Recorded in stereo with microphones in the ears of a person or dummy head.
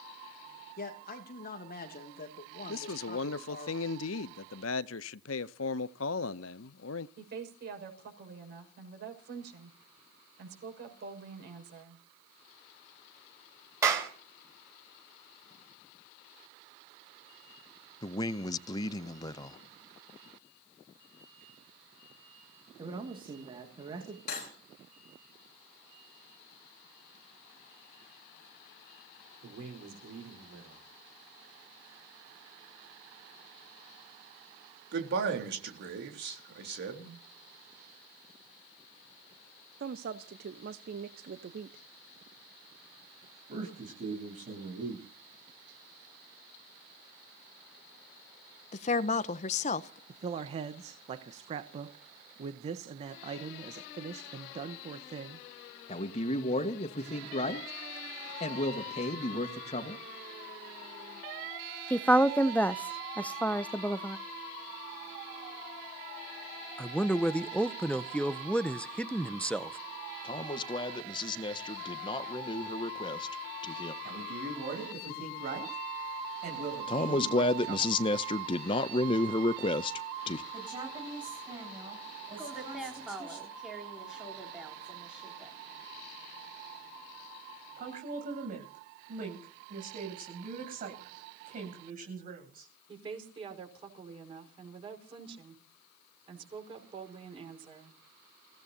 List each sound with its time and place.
0.8 s a man speaking: 40° left (ahead or behind), 2.5 m
2.7 s a man speaking: 70° left (ahead or behind), 0.7 m
7.2 s a woman speaking: 55° right (ahead or behind), 6 m
13.8 s a clap: 15° right (ahead or behind), 4 m
18.0 s a man speaking: 25° left (ahead or behind), 0.6 m
22.8 s a man speaking: 35° right (ahead or behind), 2 m
24.3 s cutlery clinking: 45° left (ahead or behind), 5 m
29.4 s a man speaking: 80° right, 4.5 m
34.9 s a man speaking: 70° right (ahead or behind), 3.5 m
39.8 s a woman speaking: 50° right (ahead or behind), 0.9 m
43.5 s a man speaking: 50° right (ahead or behind), 10 m
48.7 s a woman speaking: 45° left (ahead or behind), 0.9 m
50.1 s a man speaking: 40° right (ahead or behind), 1.0 m
55.9 s a man speaking: 40° left (ahead or behind), 1.4 m
61.9 s a woman speaking: centre (ahead or behind), 0.6 m
66.8 s a man speaking: 5° left (ahead or behind), 0.7 m
70.2 s a man speaking: 30° left (ahead or behind), 1.1 m
74.0 s a man speaking: 60° right (ahead or behind), 10 m
76.9 s a man speaking: 30° left (ahead or behind), 0.5 m
80.5 s a woman speaking: 35° right (ahead or behind), 9.5 m
82.4 s a woman speaking: 10° right (ahead or behind), 3.5 m
87.8 s a woman speaking: 55° right (ahead or behind), 8.5 m
92.9 s a woman speaking: 25° right (ahead or behind), 5 m